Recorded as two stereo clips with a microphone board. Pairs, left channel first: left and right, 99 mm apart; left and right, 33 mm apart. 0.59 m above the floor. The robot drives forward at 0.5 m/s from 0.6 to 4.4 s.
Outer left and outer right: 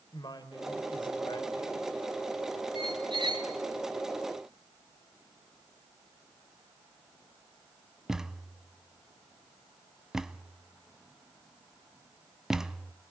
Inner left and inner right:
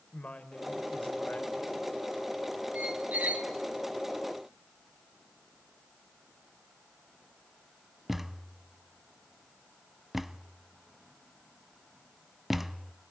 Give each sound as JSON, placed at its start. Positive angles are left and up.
{"t": 0.1, "sound": "a woman speaking", "side_deg": 45, "distance_m": 3.0}
{"t": 2.8, "sound": "a squeak", "side_deg": -50, "distance_m": 3.0}
{"t": 8.1, "sound": "a thud", "side_deg": -5, "distance_m": 0.7}